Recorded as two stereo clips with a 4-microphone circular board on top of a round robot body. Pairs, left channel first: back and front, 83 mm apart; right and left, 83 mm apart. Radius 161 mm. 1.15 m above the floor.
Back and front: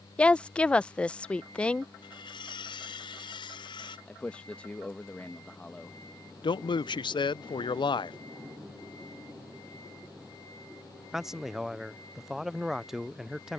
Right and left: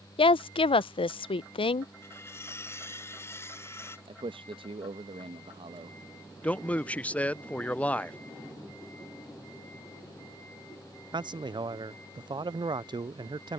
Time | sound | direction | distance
0.2 | a woman speaking | 105° right | ?
2.0 | cutlery clinking | 150° right | ?
4.1 | a man speaking | 105° left | ?
6.4 | a man speaking | 165° right | ?
11.1 | a man speaking | 85° left | ?